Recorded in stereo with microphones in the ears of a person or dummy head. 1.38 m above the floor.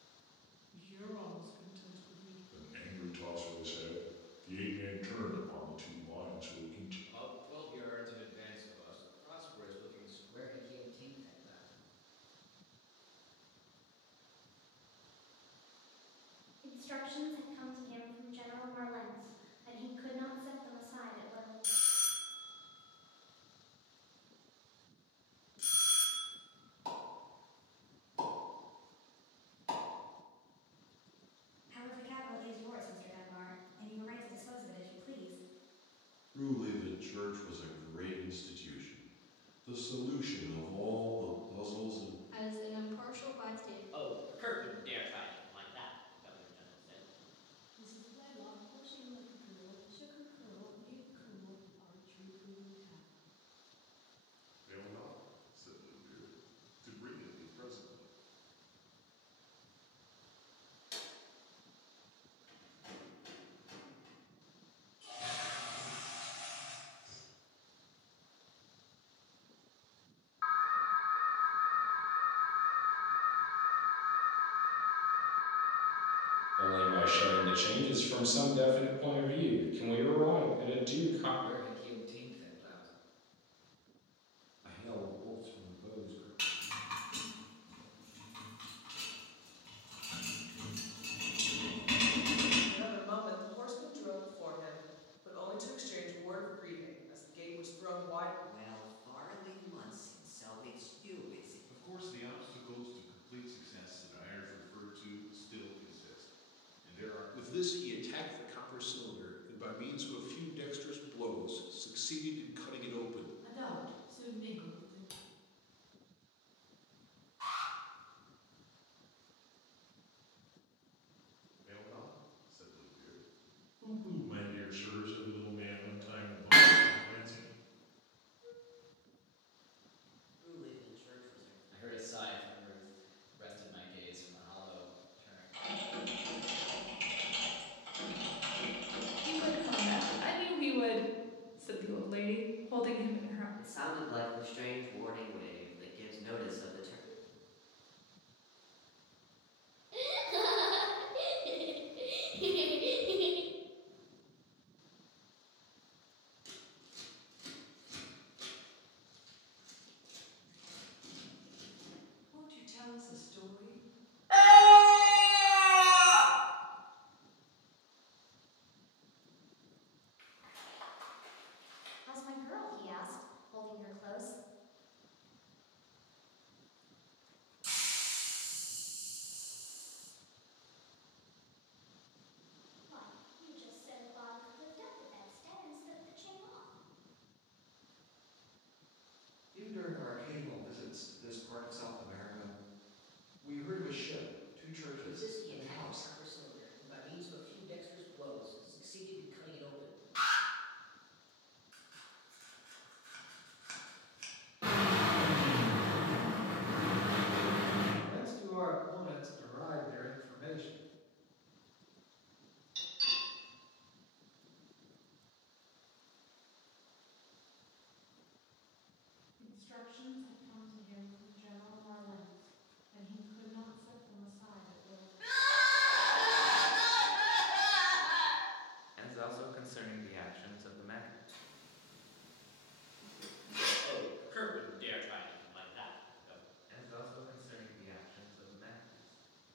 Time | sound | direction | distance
0.7 | a woman speaking | 10° right (ahead or behind) | 0.5 m
2.5 | a man speaking | centre (ahead or behind) | 0.9 m
7.1 | a man speaking | 55° left (ahead or behind) | 0.8 m
10.3 | a man speaking | 80° right | 1.4 m
16.6 | a woman speaking | 40° right (ahead or behind) | 1.0 m
21.6 | a bell | 50° left (ahead or behind) | 0.7 m
26.9 | a pop | 50° right (ahead or behind) | 1.3 m
31.7 | a woman speaking | 15° left (ahead or behind) | 1.5 m
36.3 | a man speaking | 35° left (ahead or behind) | 1.2 m
42.3 | a woman speaking | 80° left | 0.6 m
43.9 | a man speaking | centre (ahead or behind) | 0.8 m
47.8 | a woman speaking | 25° left (ahead or behind) | 0.6 m
54.7 | a man speaking | 65° right (ahead or behind) | 0.9 m
60.9 | a drawer | 45° left (ahead or behind) | 1.3 m
62.5 | a rattle | 15° left (ahead or behind) | 1.8 m
65.0 | a toilet flushing | 35° left (ahead or behind) | 1.0 m
70.4 | an alarm | 60° left (ahead or behind) | 0.5 m
76.6 | a man speaking | 35° right (ahead or behind) | 1.0 m
81.4 | a man speaking | 80° right | 1.3 m
84.6 | a man speaking | 55° right (ahead or behind) | 0.6 m
86.4 | a rattle | 10° right (ahead or behind) | 0.9 m
92.7 | a woman speaking | 75° left (ahead or behind) | 0.7 m
98.4 | a man speaking | 55° left (ahead or behind) | 1.2 m
101.7 | a man speaking | 5° left (ahead or behind) | 1.4 m
107.3 | a man speaking | 45° left (ahead or behind) | 0.6 m
113.4 | a woman speaking | 10° left (ahead or behind) | 1.4 m
115.1 | a camera shutter | 55° left (ahead or behind) | 0.6 m
117.4 | an alarm | 20° right (ahead or behind) | 1.0 m
121.7 | a man speaking | 5° left (ahead or behind) | 0.7 m
123.8 | a man speaking | 70° right (ahead or behind) | 1.0 m
126.5 | hammering | centre (ahead or behind) | 0.7 m
128.4 | a flute | 45° right (ahead or behind) | 1.0 m
130.4 | a man speaking | centre (ahead or behind) | 1.2 m
131.7 | a man speaking | 20° right (ahead or behind) | 1.1 m
135.5 | typing on a keyboard | 65° right (ahead or behind) | 0.9 m
139.2 | a woman speaking | 55° left (ahead or behind) | 0.5 m
143.6 | a man speaking | 50° left (ahead or behind) | 1.1 m
147.1 | a cowbell | 25° right (ahead or behind) | 1.2 m
149.9 | laughter | 35° right (ahead or behind) | 0.5 m
156.4 | scissors | 20° right (ahead or behind) | 0.6 m
162.3 | a woman speaking | 20° left (ahead or behind) | 1.3 m
164.3 | a scream | 25° right (ahead or behind) | 0.8 m
170.2 | footsteps | 10° right (ahead or behind) | 1.5 m
172.1 | a woman speaking | 55° left (ahead or behind) | 0.6 m
177.6 | a hiss | 70° right (ahead or behind) | 0.6 m
182.9 | a woman speaking | 45° right (ahead or behind) | 0.9 m
189.5 | a man speaking | 35° right (ahead or behind) | 0.8 m
195.0 | a man speaking | 35° right (ahead or behind) | 1.0 m
200.2 | an alarm | 20° left (ahead or behind) | 1.2 m
201.7 | scissors | 45° right (ahead or behind) | 0.6 m
204.6 | a drill | 15° right (ahead or behind) | 0.9 m
208.0 | a man speaking | 75° left (ahead or behind) | 1.0 m
212.8 | cutlery clinking | 60° right (ahead or behind) | 1.3 m
219.4 | a woman speaking | 10° left (ahead or behind) | 1.5 m
225.2 | crying | centre (ahead or behind) | 0.6 m
229.0 | a man speaking | 70° left (ahead or behind) | 0.5 m
231.3 | a zipper | 10° left (ahead or behind) | 1.1 m
233.8 | a man speaking | 55° left (ahead or behind) | 0.8 m
236.7 | a man speaking | 80° right | 1.3 m